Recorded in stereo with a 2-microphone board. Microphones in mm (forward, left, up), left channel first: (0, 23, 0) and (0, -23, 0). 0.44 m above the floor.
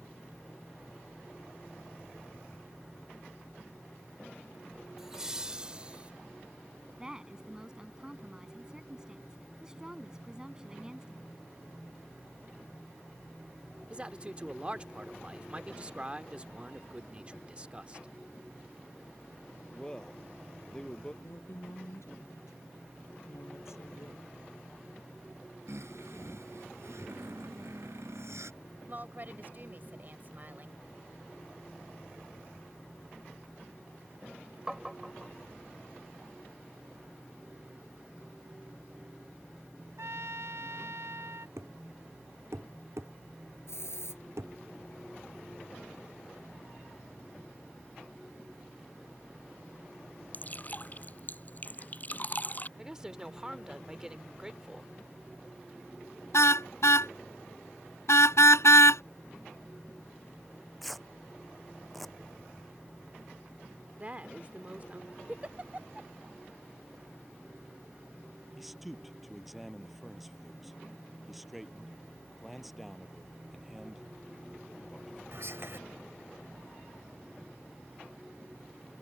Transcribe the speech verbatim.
That is the most uncompromising circumstance, the strongest presumption against him. His attitude to a large part of life might be described as one of good-natured disgust. Well, they were both working on it. Small credit is due me, said Anne, smiling. I guess there's no harm done by getting grateful. That is the most un- He stooped to examine the furnace flues. He straightened, glanced down at her, and hemmed.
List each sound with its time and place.
5.0 s laughter: 10° right (ahead or behind); by 6.1 s 25° right (ahead or behind)
7.0 s a woman speaking: 15° right (ahead or behind)
13.9 s a man speaking: 25° right (ahead or behind)
19.7 s a man speaking: 15° left (ahead or behind)
21.2 s a woman speaking: 85° left
25.7 s snoring: 75° right (ahead or behind)
28.9 s a woman speaking: 45° right (ahead or behind)
34.7 s tapping: 10° right (ahead or behind)
40.0 s a trumpet: 80° right
41.6 s a thud: 80° right
43.7 s a hiss: 70° left (ahead or behind)
50.3 s dripping: 35° left (ahead or behind)
52.8 s a woman speaking: 15° right (ahead or behind)
56.3 s a car horn: 80° left
60.8 s tearing paper: centre (ahead or behind)
64.0 s a woman speaking: 30° right (ahead or behind)
65.3 s a giggle: 35° right (ahead or behind)
68.6 s a man speaking: centre (ahead or behind)
75.3 s whispering: 60° right (ahead or behind)